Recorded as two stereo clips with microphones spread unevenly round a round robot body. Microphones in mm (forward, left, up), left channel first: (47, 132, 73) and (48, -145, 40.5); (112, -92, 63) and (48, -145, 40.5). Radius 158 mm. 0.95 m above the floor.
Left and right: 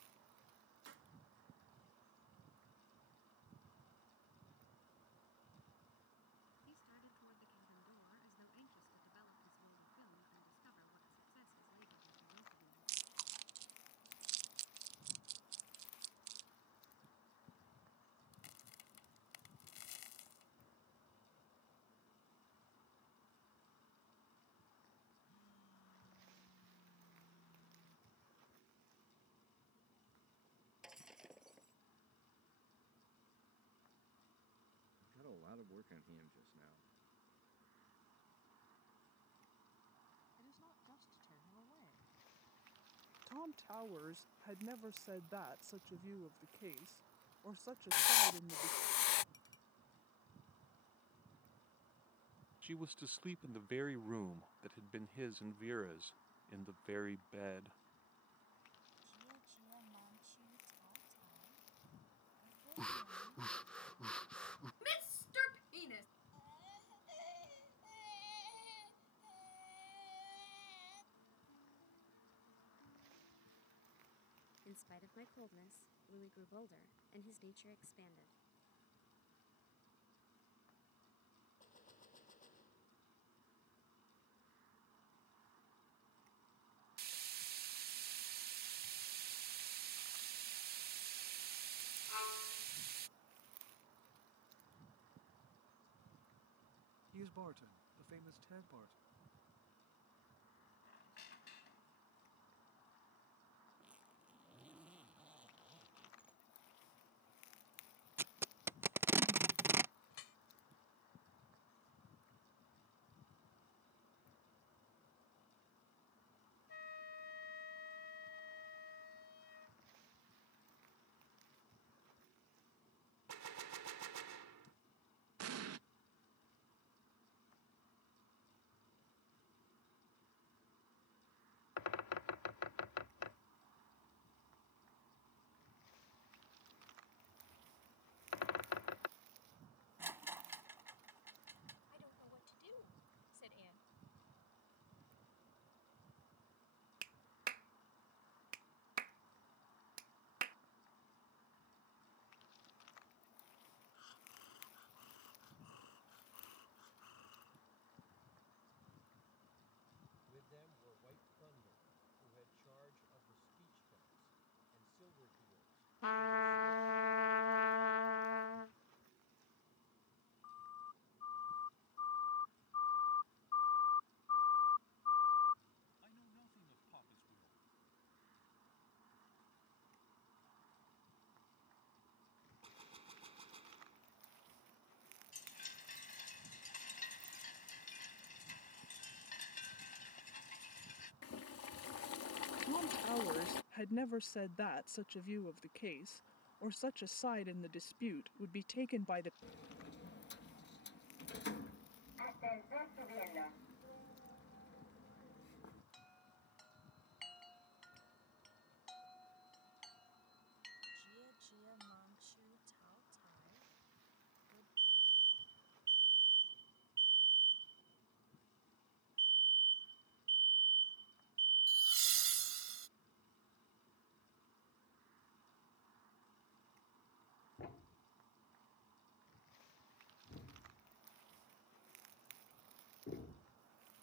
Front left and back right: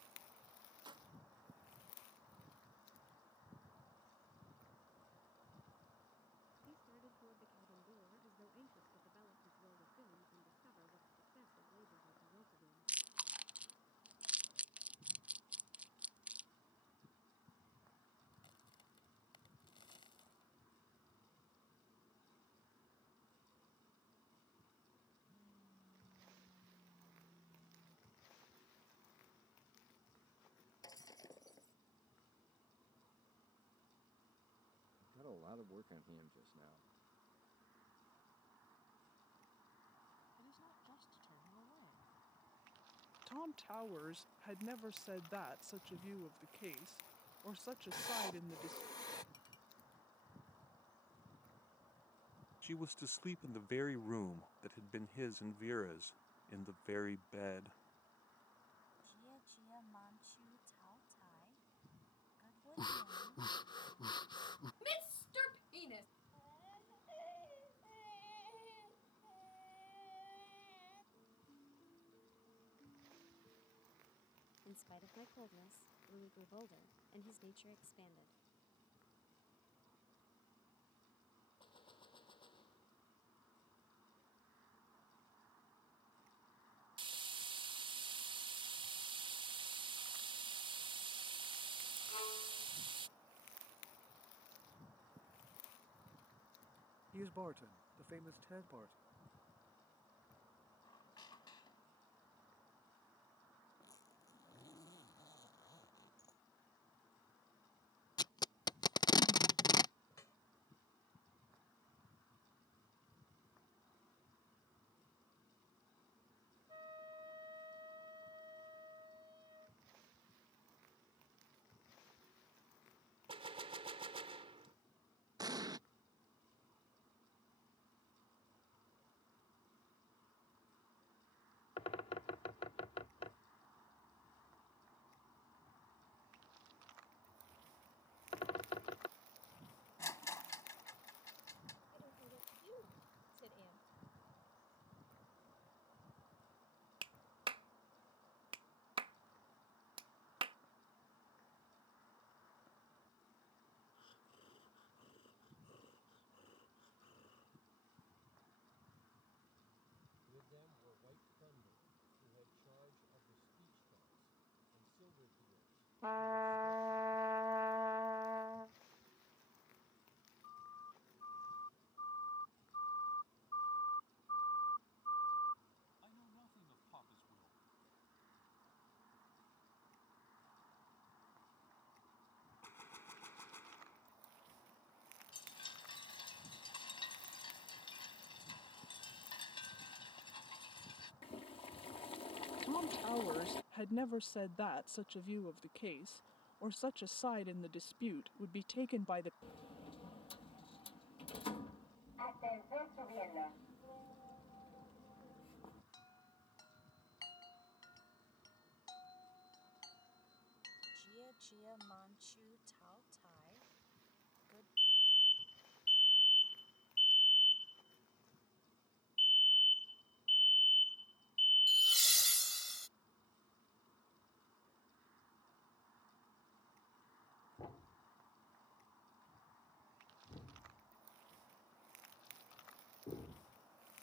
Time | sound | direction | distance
0.8 | a pop | 135° right | ?
6.7 | a woman speaking | 135° left | ?
12.9 | chewing | 60° right | ?
18.3 | a crack | 100° left | ?
25.2 | a phone buzzing | 120° left | ?
30.8 | breaking glass | straight ahead | ?
35.0 | a man speaking | 140° right | ?
40.4 | a woman speaking | 15° left | ?
43.3 | a woman speaking | 130° right | ?
47.9 | writing | 110° left | ?
49.3 | a clink | 15° left | ?
52.6 | a man speaking | 25° right | ?
59.0 | a woman speaking | 25° right | ?
62.8 | breathing | straight ahead | ?
64.8 | a shout | 45° left | ?
66.3 | a baby crying | 120° left | ?
71.1 | a piano | 110° left | ?
74.7 | a woman speaking | 35° left | ?
81.6 | a gunshot | 30° left | ?
87.0 | frying | 150° right | ?
92.1 | a violin | 60° left | ?
97.1 | a man speaking | 80° right | ?
100.8 | a squeak | 40° left | ?
103.7 | a zipper | 5° right | ?
108.2 | tape being pulled | 10° right | ?
110.1 | dripping | 115° left | ?
116.7 | a flute | 150° left | ?
123.3 | a gunshot | 135° right | ?
125.4 | an explosion | 115° right | ?
131.8 | a bird | 65° left | ?
140.0 | a rattle | 5° right | ?
141.9 | a woman speaking | 85° left | ?
147.0 | a clap | 155° right | ?
153.9 | breathing | 75° left | ?
160.3 | a man speaking | straight behind | ?
166.0 | a trumpet | 140° left | ?
170.4 | a siren | 100° left | ?
176.0 | a man speaking | 35° left | ?
182.6 | a gunshot | 20° right | ?
185.3 | a chime | 30° left | ?
191.2 | boiling | 50° left | ?
192.6 | a woman speaking | 30° left | ?
199.4 | a sliding door | 40° left | ?
205.9 | a chime | straight ahead | ?
210.9 | a woman speaking | 45° right | ?
214.8 | a fire alarm | 40° right | ?
221.7 | laughter | 45° right | ?
227.6 | a thud | 40° left | ?